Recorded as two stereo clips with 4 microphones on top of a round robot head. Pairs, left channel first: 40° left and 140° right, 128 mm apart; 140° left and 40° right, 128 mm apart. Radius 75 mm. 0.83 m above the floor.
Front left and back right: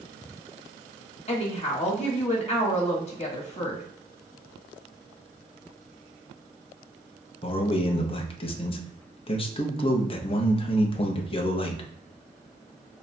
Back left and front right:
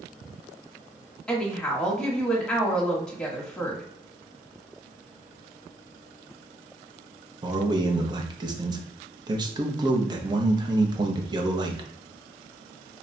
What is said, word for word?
Anyhow, I'll give you an hour alone together first. Far away in the black distance, there still glowed that one tiny point of yellow light.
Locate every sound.
1.3 s a woman speaking: 60° left, 1.4 m
7.4 s a man speaking: 10° left, 0.8 m